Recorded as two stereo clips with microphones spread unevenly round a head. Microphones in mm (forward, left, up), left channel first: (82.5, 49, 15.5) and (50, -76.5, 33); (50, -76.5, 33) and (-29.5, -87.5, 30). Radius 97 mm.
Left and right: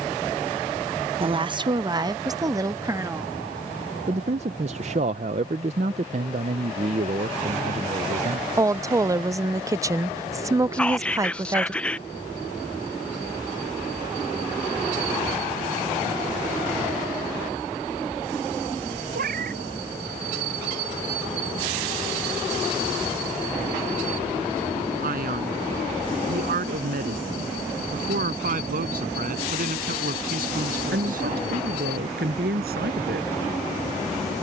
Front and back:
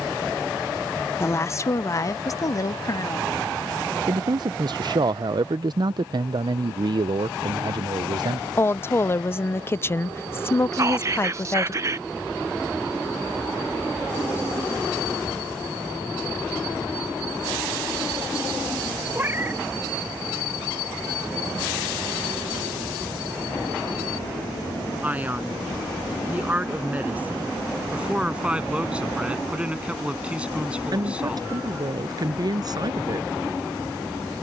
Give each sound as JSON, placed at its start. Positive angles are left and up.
{"t": 1.2, "sound": "a woman speaking", "azimuth_deg": -55}
{"t": 4.1, "sound": "a man speaking", "azimuth_deg": -150}
{"t": 8.6, "sound": "a woman speaking", "azimuth_deg": -40}
{"t": 10.7, "sound": "whispering", "azimuth_deg": 150}
{"t": 19.1, "sound": "a cat meowing", "azimuth_deg": -110}
{"t": 25.0, "sound": "a man speaking", "azimuth_deg": -100}
{"t": 27.9, "sound": "a man speaking", "azimuth_deg": -95}
{"t": 30.9, "sound": "a woman speaking", "azimuth_deg": -135}